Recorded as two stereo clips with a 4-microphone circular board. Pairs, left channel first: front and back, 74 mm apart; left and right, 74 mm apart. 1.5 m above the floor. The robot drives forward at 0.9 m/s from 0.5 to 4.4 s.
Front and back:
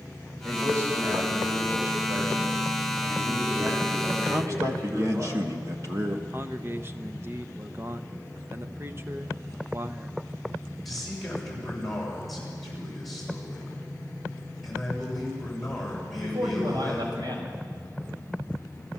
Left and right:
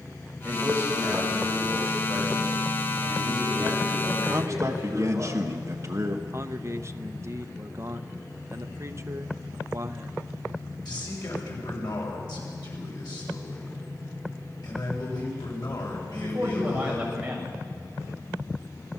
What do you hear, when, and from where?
0.4 s a man speaking: 140° right, 9 m; by 5.3 s 150° right, 12 m
4.3 s a man speaking: 130° right, 1.1 m; by 6.2 s 135° right, 1.2 m
6.3 s a man speaking: 130° right, 0.8 m
10.8 s a man speaking: 90° left, 7.5 m
16.2 s a man speaking: 165° right, 6 m